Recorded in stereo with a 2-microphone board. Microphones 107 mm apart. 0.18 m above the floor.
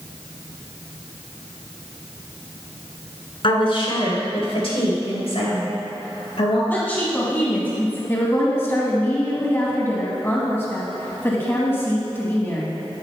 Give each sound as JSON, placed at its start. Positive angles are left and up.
{"t": 3.4, "sound": "a woman speaking", "side_deg": 55, "distance_m": 1.8}
{"t": 6.7, "sound": "a woman speaking", "side_deg": 15, "distance_m": 1.0}
{"t": 8.1, "sound": "a woman speaking", "side_deg": 25, "distance_m": 1.0}